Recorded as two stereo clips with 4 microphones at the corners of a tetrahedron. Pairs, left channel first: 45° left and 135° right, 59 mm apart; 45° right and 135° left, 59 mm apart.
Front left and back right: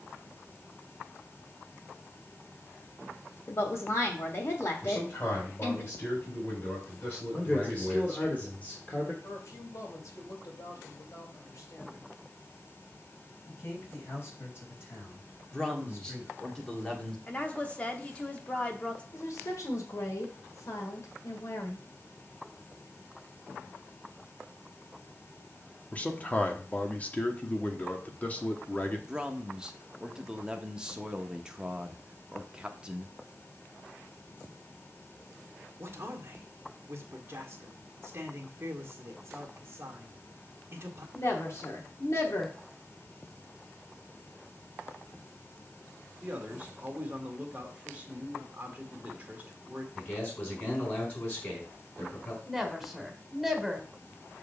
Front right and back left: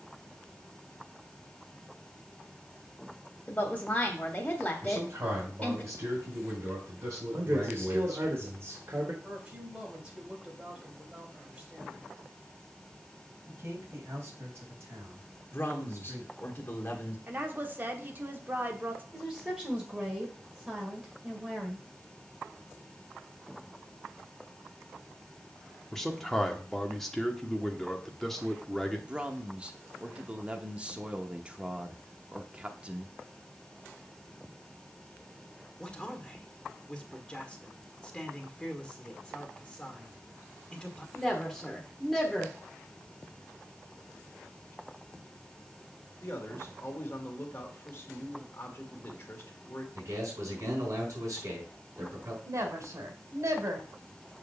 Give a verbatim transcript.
The boat was lying where they had left For it. some time, Bobby stared through the window at the desolate, Hundreds ragged of skilled landscape. artisans, carpet. For a few moments, he looked about him without understanding. He came to the outskirts of the town. Drums were to the levin. And as was said, he to his bride brought... His reception was grave, silent, and wearing. For some time, Bobby stared through the window at the desolate, ragged... Drums were to the levin soil they trod, or captain. What are they? Whispered Jasper, standing fearlessly at Zarpa's side. Interpon- Never, sir. Never. The others, always on the lookout for some new object of interest, were... The gas was again allowed to escape. Their propel- Never, sir. Never.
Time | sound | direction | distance
3.5 | a woman speaking | 15° left | 1.6 m
4.8 | a man speaking | 105° left | 3.5 m
7.3 | a man speaking | 105° left | 1.4 m
9.2 | a woman speaking | 70° left | 3 m
13.5 | a man speaking | 90° left | 3 m
15.5 | a man speaking | 25° right | 1.7 m
17.3 | a woman speaking | 100° left | 1.0 m
19.1 | a woman speaking | 65° left | 1.7 m
25.9 | a man speaking | 35° left | 1.0 m
29.1 | a man speaking | 170° left | 0.8 m
35.8 | a man speaking | 110° right | 1.6 m
41.1 | a woman speaking | 40° left | 1.4 m
46.2 | a man speaking | 75° right | 1.7 m
50.0 | a man speaking | 100° left | 4.5 m
52.5 | a woman speaking | 140° left | 1.7 m